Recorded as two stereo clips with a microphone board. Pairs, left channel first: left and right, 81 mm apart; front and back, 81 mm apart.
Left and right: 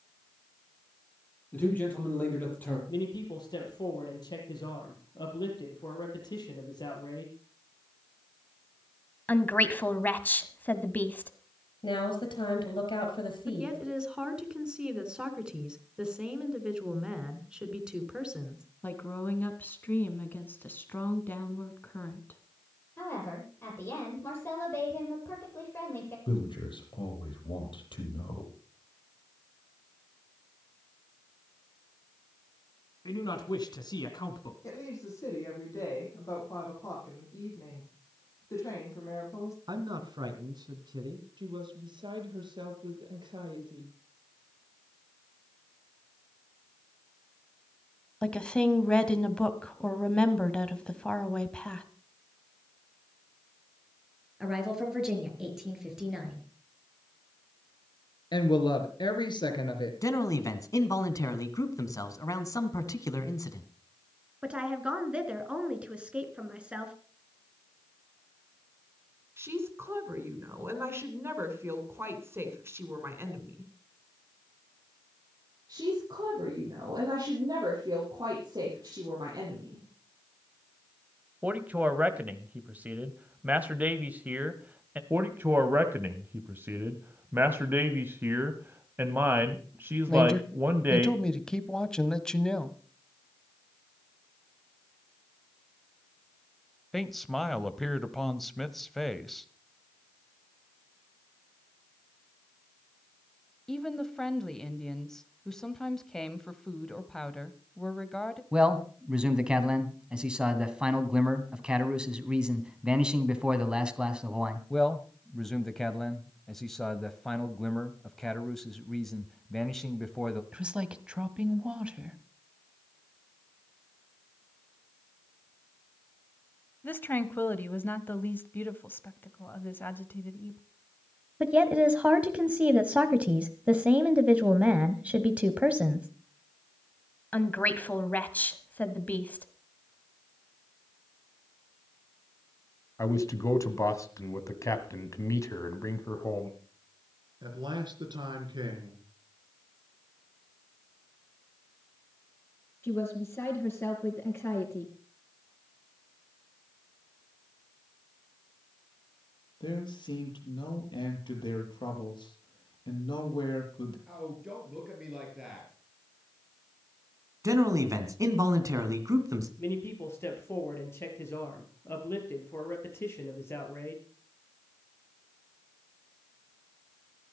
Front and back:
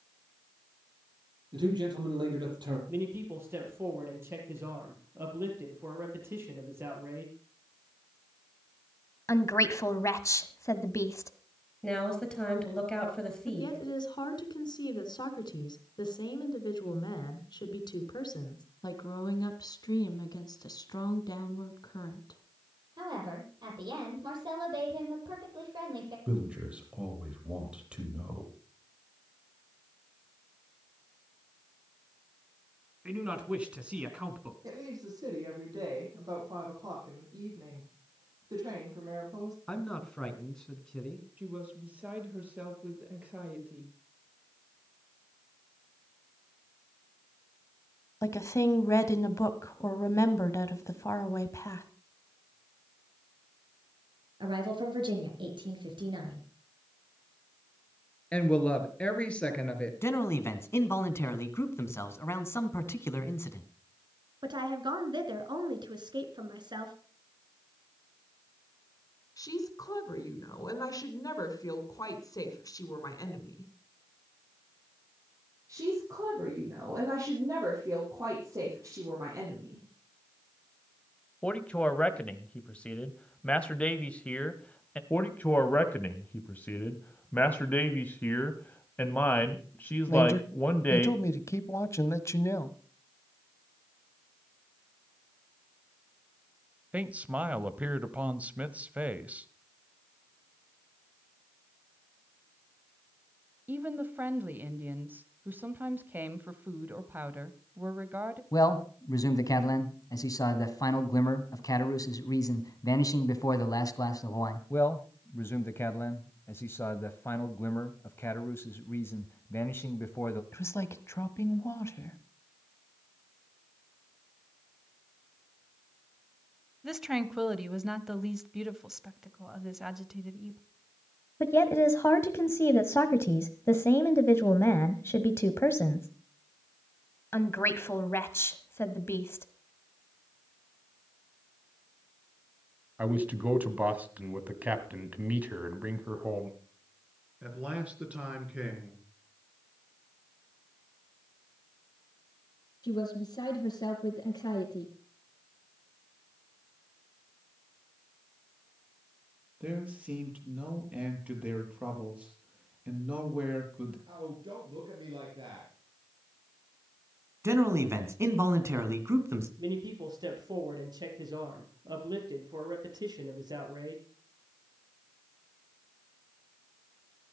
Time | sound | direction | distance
1.5 | a man speaking | 160° left | 7.5 m
2.9 | a man speaking | 120° left | 6.5 m
9.3 | a woman speaking | 30° left | 1.5 m
11.8 | a woman speaking | 85° left | 4.5 m
13.5 | a woman speaking | 10° right | 3 m
18.8 | a woman speaking | 25° left | 2 m
23.0 | a woman speaking | 150° left | 9 m
26.3 | a man speaking | 105° left | 6 m
33.0 | a man speaking | 105° left | 2 m
34.6 | a woman speaking | 140° left | 8.5 m
39.7 | a man speaking | 80° right | 2 m
41.4 | a woman speaking | 110° right | 4.5 m
48.2 | a woman speaking | 20° left | 1.3 m
54.4 | a woman speaking | 175° right | 5 m
58.3 | a woman speaking | 75° left | 3.5 m
60.0 | a man speaking | 55° left | 1.9 m
64.4 | a woman speaking | 165° right | 3 m
69.4 | a woman speaking | 35° right | 3 m
75.7 | a woman speaking | 130° right | 7 m
81.4 | a man speaking | 50° right | 1.2 m
85.1 | a man speaking | 50° right | 1.2 m
90.1 | a man speaking | 15° left | 1.2 m
96.9 | a man speaking | 175° left | 1.0 m
103.7 | a woman speaking | 165° left | 1.2 m
108.5 | a man speaking | 15° right | 2 m
114.7 | a man speaking | 10° left | 1.0 m
120.5 | a woman speaking | 20° right | 1.4 m
126.8 | a woman speaking | 100° left | 1.1 m
131.4 | a woman speaking | 25° right | 1.1 m
137.3 | a woman speaking | 35° left | 1.5 m
143.0 | a man speaking | 120° left | 1.8 m
147.4 | a man speaking | 105° right | 4 m
152.8 | a woman speaking | 25° left | 3.5 m
159.6 | a man speaking | 110° left | 5.5 m
164.1 | a man speaking | 170° right | 5 m
167.4 | a man speaking | 130° right | 2.5 m
169.6 | a man speaking | 150° left | 5 m